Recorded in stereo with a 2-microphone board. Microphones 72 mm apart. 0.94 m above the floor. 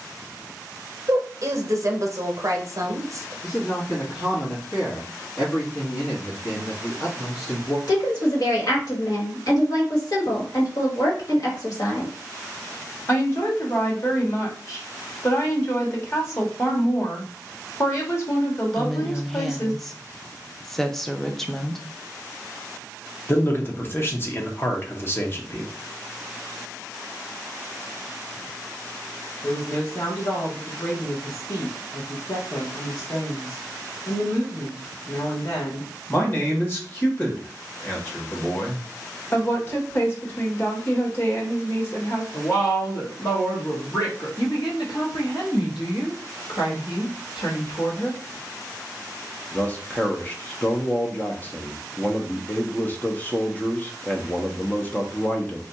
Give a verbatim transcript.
"Who is this imbecile?" cried some. "Has it not been a common affair? Everything in it has been of the utmost importance." Dickens was a very active man, and his life was simple and full of work and exercise. "I enjoyed the ride very much, but I enjoyed the castle far more, for it was one of the loveliest places," hands, said Sir Richmond. Then look at the proficiency in art of this ancient people. There was no sound at all but the grating of his feet as he set them on the stones, and the movement, now and then. "My name is Cupid," answered the boy. Of what took place between Don Quixote and his niece, and how the walls that lowered were brick. "You begin to comprehend me, do you?" cried he, turning toward her. Thus perished Stonewall Jackson, one of the ablest of soldiers and one of the most upright of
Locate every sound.
1.1 s a woman speaking: 45° right (ahead or behind), 0.8 m
3.4 s a man speaking: 55° left (ahead or behind), 1.3 m
7.9 s a woman speaking: 60° left (ahead or behind), 1.5 m
13.1 s a woman speaking: 40° left (ahead or behind), 1.3 m
18.7 s a woman speaking: 5° left (ahead or behind), 0.5 m
23.3 s a man speaking: 30° left (ahead or behind), 0.8 m
29.4 s a woman speaking: 50° left (ahead or behind), 1.0 m
36.1 s a man speaking: 30° left (ahead or behind), 1.3 m
39.3 s a woman speaking: 30° left (ahead or behind), 1.2 m
42.3 s a woman speaking: 55° left (ahead or behind), 1.0 m
44.4 s a woman speaking: 70° left (ahead or behind), 1.5 m
49.5 s a man speaking: 25° left (ahead or behind), 0.6 m